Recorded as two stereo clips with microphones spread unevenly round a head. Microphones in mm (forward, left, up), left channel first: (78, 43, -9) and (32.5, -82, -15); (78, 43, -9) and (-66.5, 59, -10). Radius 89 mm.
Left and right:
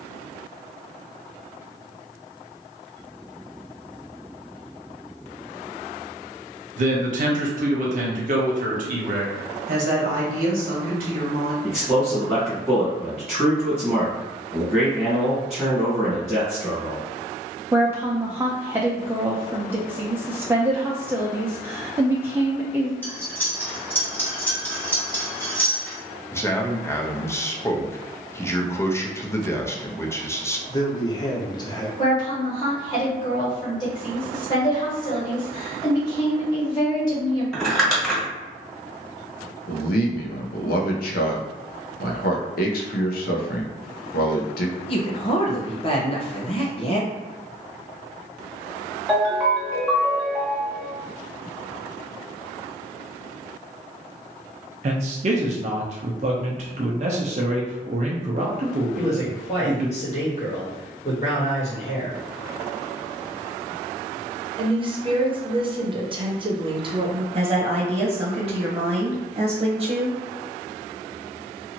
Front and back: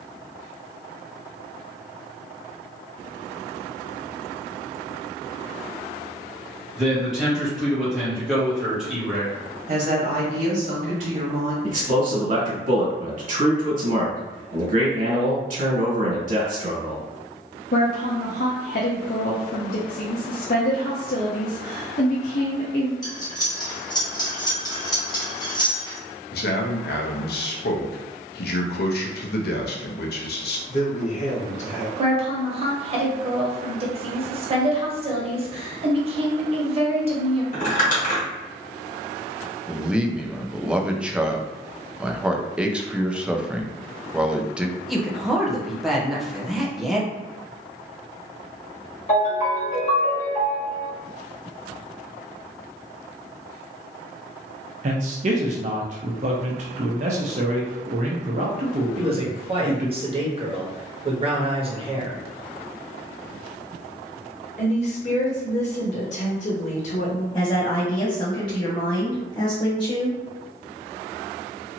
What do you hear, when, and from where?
6.8 s a man speaking: 100° right, 1.0 m
9.7 s a woman speaking: 135° right, 1.2 m
11.6 s a man speaking: 155° left, 1.6 m
17.7 s a woman speaking: 35° right, 0.6 m
23.0 s cutlery clinking: 15° left, 1.2 m
26.3 s a man speaking: straight ahead, 0.7 m
30.7 s a man speaking: 20° left, 1.1 m
32.0 s a woman speaking: 130° left, 1.3 m
37.5 s crumpling: 15° right, 1.5 m
39.7 s a man speaking: 90° left, 0.6 m
44.9 s a man speaking: 85° left, 0.9 m
49.1 s a ringtone: 20° right, 1.7 m
54.8 s a man speaking: 145° right, 0.7 m
59.0 s a man speaking: 125° left, 1.1 m
64.6 s a woman speaking: 55° right, 0.8 m
67.3 s a woman speaking: 70° right, 1.0 m